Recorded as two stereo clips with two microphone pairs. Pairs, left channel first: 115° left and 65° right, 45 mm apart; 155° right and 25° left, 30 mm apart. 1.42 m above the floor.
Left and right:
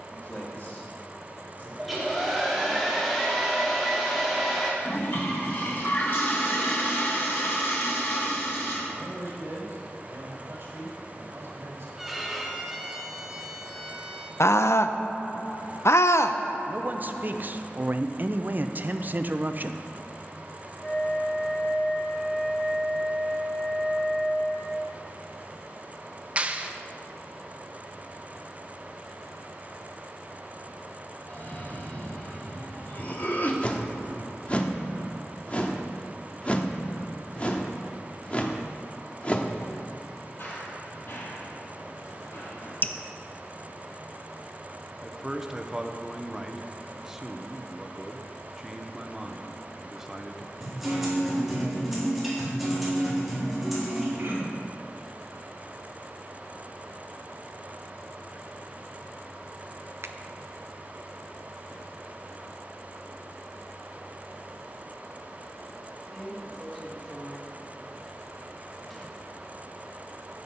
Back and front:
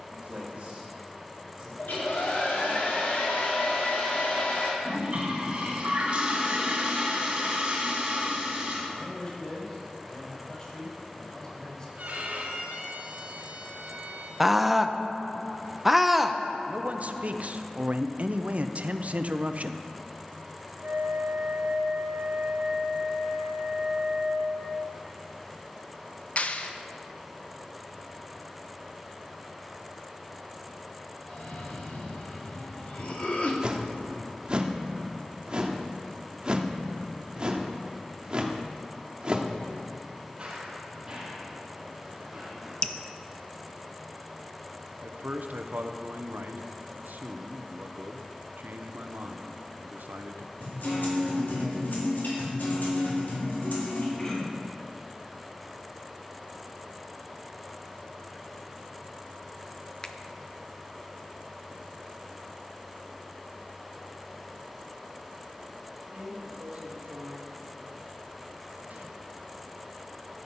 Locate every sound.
0.1 s a man speaking: 60° left, 2.5 m; by 1.7 s 70° left, 4 m
1.8 s a hair dryer: 155° right, 3 m
4.8 s a toilet flushing: 75° left, 3.5 m
8.9 s a man speaking: 100° right, 5 m
12.0 s a violin: 20° left, 2.5 m
14.4 s a scream: 105° left, 0.7 m
16.7 s a man speaking: 20° right, 0.6 m
20.8 s a flute: 40° left, 3 m
26.4 s a clap: 125° right, 0.7 m
31.3 s a cough: 165° left, 2.5 m
33.6 s a whoosh: 65° left, 1.2 m
40.4 s running footsteps: 80° left, 2.5 m; by 42.7 s 105° left, 3.5 m
42.8 s dripping: 155° left, 0.6 m
45.0 s a man speaking: 15° left, 0.8 m
50.6 s a guitar: 150° right, 4 m
54.2 s throat clearing: 100° right, 3 m
60.0 s a finger snap: 95° right, 0.7 m
66.1 s a drawer: 35° left, 1.8 m